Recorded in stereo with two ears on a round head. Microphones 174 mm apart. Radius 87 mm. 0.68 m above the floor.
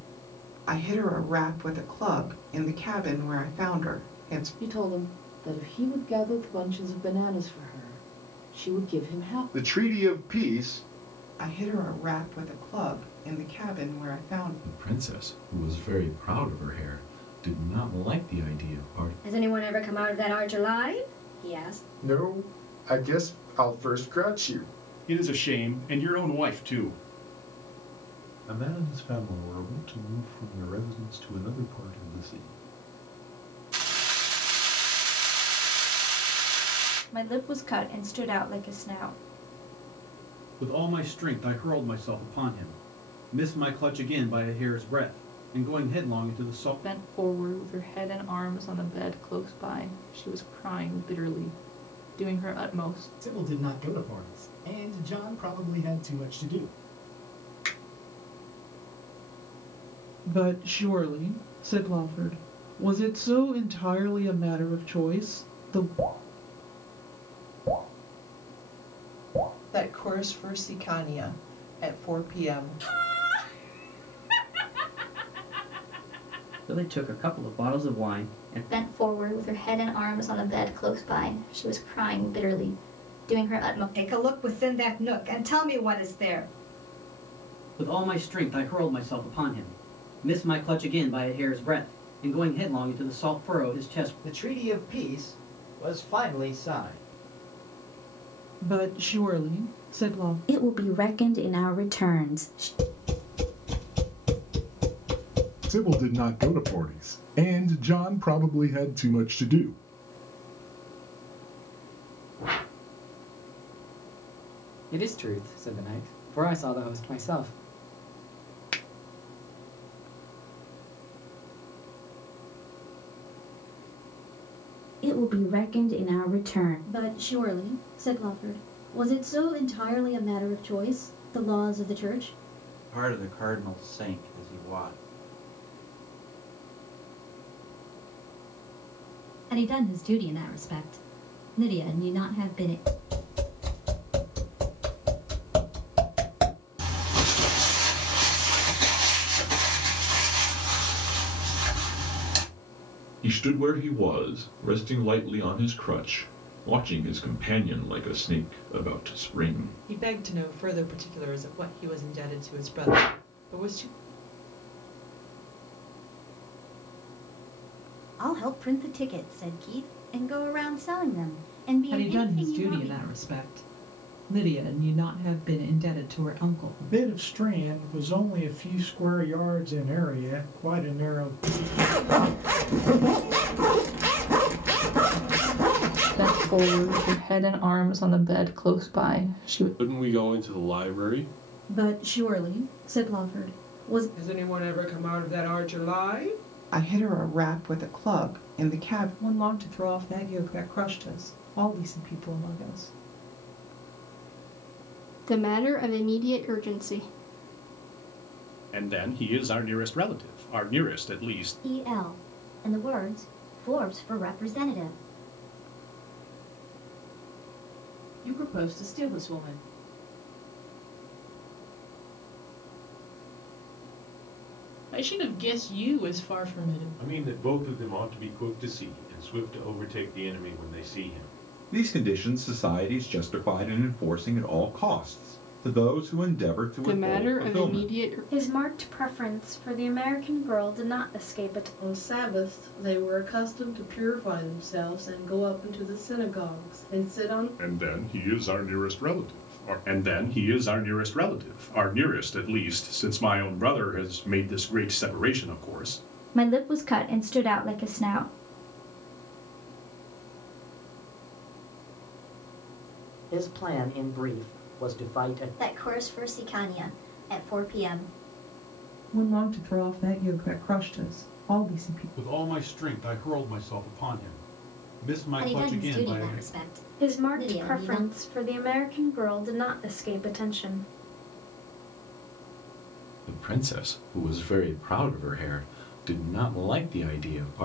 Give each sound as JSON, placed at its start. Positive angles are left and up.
{"t": 0.7, "sound": "a woman speaking", "side_deg": -20, "distance_m": 1.6}
{"t": 4.6, "sound": "a woman speaking", "side_deg": -10, "distance_m": 1.6}
{"t": 9.5, "sound": "a man speaking", "side_deg": -15, "distance_m": 1.0}
{"t": 11.4, "sound": "a woman speaking", "side_deg": 20, "distance_m": 2.5}
{"t": 14.6, "sound": "a man speaking", "side_deg": -45, "distance_m": 1.6}
{"t": 19.2, "sound": "a woman speaking", "side_deg": 5, "distance_m": 1.3}
{"t": 22.0, "sound": "a man speaking", "side_deg": -15, "distance_m": 1.7}
{"t": 25.1, "sound": "a man speaking", "side_deg": 40, "distance_m": 1.0}
{"t": 28.5, "sound": "a man speaking", "side_deg": 10, "distance_m": 1.9}
{"t": 33.7, "sound": "keys jangling", "side_deg": -75, "distance_m": 0.7}
{"t": 37.1, "sound": "a woman speaking", "side_deg": 15, "distance_m": 0.7}
{"t": 40.6, "sound": "a man speaking", "side_deg": -40, "distance_m": 0.9}
{"t": 46.8, "sound": "a woman speaking", "side_deg": 5, "distance_m": 0.8}
{"t": 53.2, "sound": "a man speaking", "side_deg": -15, "distance_m": 2.5}
{"t": 57.6, "sound": "a finger snap", "side_deg": 25, "distance_m": 1.6}
{"t": 60.3, "sound": "a woman speaking", "side_deg": -10, "distance_m": 0.9}
{"t": 66.0, "sound": "dripping", "side_deg": -10, "distance_m": 3.0}
{"t": 69.7, "sound": "a woman speaking", "side_deg": 15, "distance_m": 1.1}
{"t": 72.8, "sound": "laughter", "side_deg": 35, "distance_m": 1.0}
{"t": 76.7, "sound": "a man speaking", "side_deg": -30, "distance_m": 0.6}
{"t": 78.7, "sound": "a woman speaking", "side_deg": 25, "distance_m": 2.0}
{"t": 84.0, "sound": "a woman speaking", "side_deg": -40, "distance_m": 1.4}
{"t": 87.8, "sound": "a man speaking", "side_deg": 10, "distance_m": 2.5}
{"t": 94.2, "sound": "a man speaking", "side_deg": 25, "distance_m": 2.5}
{"t": 98.6, "sound": "a woman speaking", "side_deg": -10, "distance_m": 0.6}
{"t": 100.5, "sound": "a woman speaking", "side_deg": 15, "distance_m": 0.6}
{"t": 102.8, "sound": "tapping", "side_deg": 0, "distance_m": 3.0}
{"t": 105.7, "sound": "a man speaking", "side_deg": -10, "distance_m": 0.5}
{"t": 112.4, "sound": "a whoosh", "side_deg": -10, "distance_m": 3.0}
{"t": 114.9, "sound": "a man speaking", "side_deg": 10, "distance_m": 0.8}
{"t": 118.7, "sound": "a finger snap", "side_deg": 5, "distance_m": 0.6}
{"t": 125.0, "sound": "a woman speaking", "side_deg": 5, "distance_m": 1.8}
{"t": 126.9, "sound": "a woman speaking", "side_deg": 10, "distance_m": 0.9}
{"t": 132.9, "sound": "a man speaking", "side_deg": 5, "distance_m": 3.0}
{"t": 139.5, "sound": "a woman speaking", "side_deg": 5, "distance_m": 2.0}
{"t": 142.9, "sound": "tapping", "side_deg": -5, "distance_m": 2.5}
{"t": 146.8, "sound": "crumpling", "side_deg": -25, "distance_m": 1.1}
{"t": 153.2, "sound": "a man speaking", "side_deg": -40, "distance_m": 1.1}
{"t": 159.9, "sound": "a woman speaking", "side_deg": -40, "distance_m": 1.2}
{"t": 162.9, "sound": "a whoosh", "side_deg": -10, "distance_m": 1.8}
{"t": 168.2, "sound": "a woman speaking", "side_deg": -5, "distance_m": 0.8}
{"t": 171.9, "sound": "a woman speaking", "side_deg": -45, "distance_m": 0.7}
{"t": 176.8, "sound": "a man speaking", "side_deg": -40, "distance_m": 1.4}
{"t": 181.4, "sound": "a zipper", "side_deg": -10, "distance_m": 0.5}
{"t": 186.2, "sound": "a woman speaking", "side_deg": -20, "distance_m": 0.7}
{"t": 189.8, "sound": "a man speaking", "side_deg": -25, "distance_m": 0.7}
{"t": 191.7, "sound": "a woman speaking", "side_deg": -15, "distance_m": 1.0}
{"t": 194.2, "sound": "a woman speaking", "side_deg": 30, "distance_m": 2.0}
{"t": 196.7, "sound": "a woman speaking", "side_deg": -20, "distance_m": 0.7}
{"t": 199.2, "sound": "a woman speaking", "side_deg": 35, "distance_m": 1.2}
{"t": 205.3, "sound": "a woman speaking", "side_deg": 20, "distance_m": 0.5}
{"t": 208.7, "sound": "a man speaking", "side_deg": 25, "distance_m": 0.5}
{"t": 211.6, "sound": "a woman speaking", "side_deg": 5, "distance_m": 3.0}
{"t": 218.2, "sound": "a woman speaking", "side_deg": -25, "distance_m": 1.8}
{"t": 224.9, "sound": "a woman speaking", "side_deg": 35, "distance_m": 1.0}
{"t": 227.0, "sound": "a man speaking", "side_deg": -20, "distance_m": 1.9}
{"t": 231.7, "sound": "a man speaking", "side_deg": -10, "distance_m": 0.7}
{"t": 236.8, "sound": "a woman speaking", "side_deg": 30, "distance_m": 0.6}
{"t": 238.3, "sound": "a woman speaking", "side_deg": -5, "distance_m": 1.5}
{"t": 241.8, "sound": "a woman speaking", "side_deg": 15, "distance_m": 2.5}
{"t": 247.6, "sound": "a man speaking", "side_deg": 25, "distance_m": 0.6}
{"t": 249.9, "sound": "a man speaking", "side_deg": 0, "distance_m": 1.0}
{"t": 256.4, "sound": "a woman speaking", "side_deg": -5, "distance_m": 0.6}
{"t": 263.3, "sound": "a man speaking", "side_deg": 20, "distance_m": 1.0}
{"t": 265.6, "sound": "a woman speaking", "side_deg": -10, "distance_m": 2.5}
{"t": 269.1, "sound": "a woman speaking", "side_deg": 10, "distance_m": 2.5}
{"t": 272.2, "sound": "a man speaking", "side_deg": 25, "distance_m": 1.7}
{"t": 275.4, "sound": "a woman speaking", "side_deg": -15, "distance_m": 1.7}
{"t": 277.0, "sound": "a woman speaking", "side_deg": -5, "distance_m": 1.9}
{"t": 283.3, "sound": "a man speaking", "side_deg": 25, "distance_m": 0.9}